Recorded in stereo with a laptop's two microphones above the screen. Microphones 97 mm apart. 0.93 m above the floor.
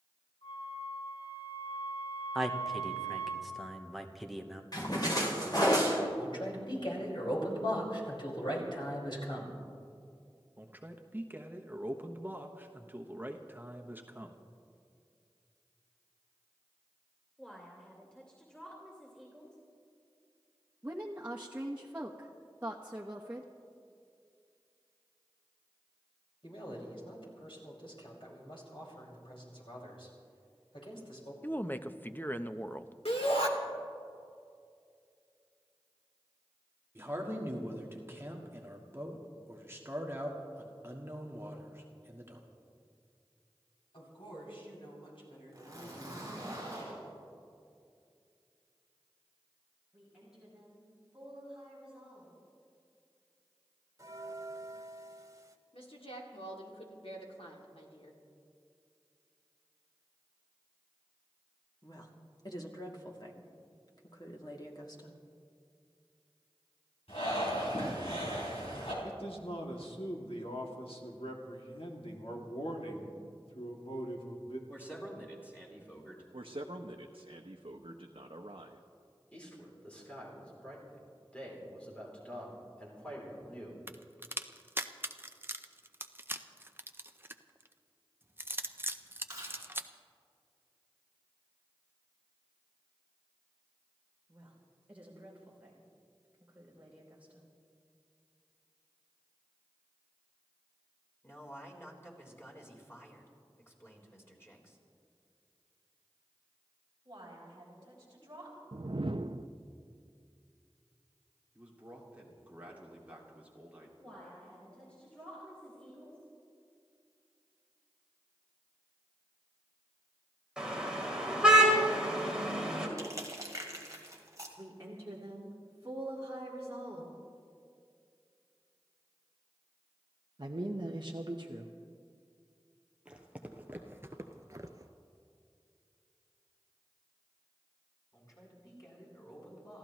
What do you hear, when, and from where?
0.4 s a flute: 80° left, 7 m
2.4 s a man speaking: centre (ahead or behind), 0.9 m
4.7 s a splash: 40° left (ahead or behind), 2.5 m
6.2 s a man speaking: 55° left (ahead or behind), 5 m
10.6 s a man speaking: 20° right (ahead or behind), 1.1 m
17.4 s a woman speaking: 5° left (ahead or behind), 2.5 m
20.8 s a woman speaking: 20° right (ahead or behind), 1.1 m
26.4 s a man speaking: 65° left (ahead or behind), 5.5 m
31.4 s a woman speaking: 20° left (ahead or behind), 0.8 m
33.0 s a shout: 85° left, 2.5 m
37.0 s a man speaking: 25° right (ahead or behind), 1.5 m
43.9 s a woman speaking: 65° left (ahead or behind), 7 m
45.5 s a zipper: 35° right (ahead or behind), 6 m
49.9 s a woman speaking: 10° right (ahead or behind), 7 m
54.0 s a bell: 35° right (ahead or behind), 0.9 m
55.7 s a woman speaking: 75° left (ahead or behind), 2.5 m
61.8 s a woman speaking: 45° left (ahead or behind), 2.5 m
67.1 s breathing: 80° left, 4 m
69.0 s a man speaking: 75° left (ahead or behind), 2.5 m
74.7 s a man speaking: 20° left (ahead or behind), 3 m
76.3 s a man speaking: 70° right (ahead or behind), 0.9 m
79.3 s a man speaking: 10° left (ahead or behind), 3 m
83.9 s a crack: 20° right (ahead or behind), 0.6 m
89.3 s chewing: 35° right (ahead or behind), 4 m
94.3 s a woman speaking: 15° right (ahead or behind), 3 m
101.2 s a man speaking: 25° left (ahead or behind), 4 m
107.0 s a woman speaking: 35° right (ahead or behind), 3.5 m
108.7 s a whoosh: 60° right (ahead or behind), 0.6 m
111.5 s a man speaking: 15° right (ahead or behind), 2 m
114.0 s a woman speaking: 15° left (ahead or behind), 3 m
120.6 s a car horn: 10° right (ahead or behind), 2 m
123.0 s crushing: 35° right (ahead or behind), 1.7 m
124.6 s a woman speaking: 35° right (ahead or behind), 2 m
130.4 s a man speaking: 50° right (ahead or behind), 0.8 m
133.1 s footsteps: 10° right (ahead or behind), 1.5 m; by 134.9 s 40° right (ahead or behind), 1.1 m
138.1 s a man speaking: 40° left (ahead or behind), 8 m